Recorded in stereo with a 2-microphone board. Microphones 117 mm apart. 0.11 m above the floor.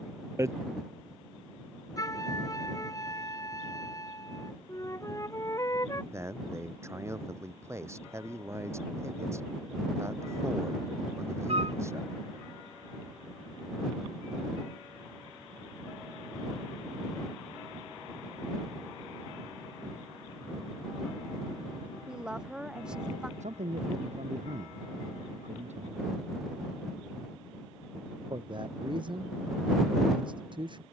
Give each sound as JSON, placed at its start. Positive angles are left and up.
{"t": 0.4, "sound": "hammering", "side_deg": -25}
{"t": 2.0, "sound": "a flute", "side_deg": 30}
{"t": 4.7, "sound": "a flute", "side_deg": 30}
{"t": 6.1, "sound": "a man speaking", "side_deg": -25}
{"t": 11.5, "sound": "a flute", "side_deg": -55}
{"t": 22.1, "sound": "a woman speaking", "side_deg": -5}
{"t": 23.4, "sound": "a man speaking", "side_deg": -85}
{"t": 28.3, "sound": "a man speaking", "side_deg": -45}